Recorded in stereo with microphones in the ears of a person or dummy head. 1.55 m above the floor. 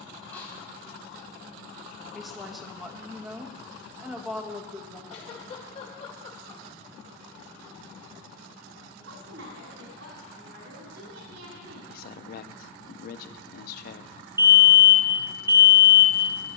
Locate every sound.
0.3 s a snare drum: 15° left (ahead or behind), 5 m
2.1 s a woman speaking: centre (ahead or behind), 1.6 m
5.1 s a giggle: 45° left (ahead or behind), 3 m
9.0 s a woman speaking: 75° right (ahead or behind), 5 m
11.9 s a man speaking: 65° left (ahead or behind), 0.8 m
14.4 s a fire alarm: 15° right (ahead or behind), 0.7 m